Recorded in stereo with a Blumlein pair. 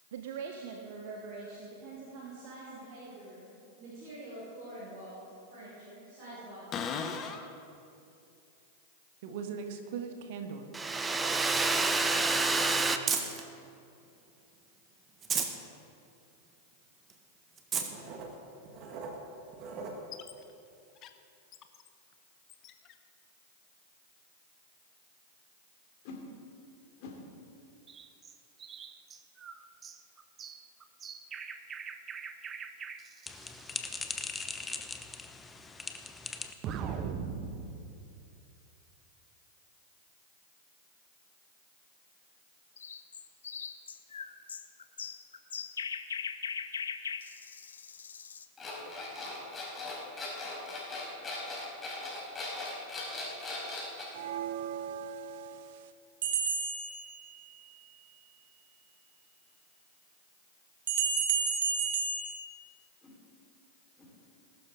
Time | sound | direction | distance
0.1 | a woman speaking | 60° right | 0.6 m
6.7 | a cupboard door | 30° left | 1.2 m
9.2 | a woman speaking | 50° right | 1.6 m
10.7 | a hair dryer | 15° right | 0.8 m
13.1 | crumpling | 25° right | 1.4 m
17.8 | writing | 35° right | 2 m
20.1 | a squeak | 35° left | 0.8 m
26.1 | a whoosh | 45° left | 2.5 m
27.9 | a bird | 25° right | 0.7 m
33.3 | a bell | 15° left | 1.0 m
36.6 | an explosion | 35° right | 1.0 m
42.8 | a bird | 70° left | 0.6 m
48.6 | an alarm clock | 15° left | 5 m
54.1 | a bell | 50° right | 0.7 m
56.2 | a bell | 55° right | 1.5 m
63.0 | a whoosh | 15° left | 5 m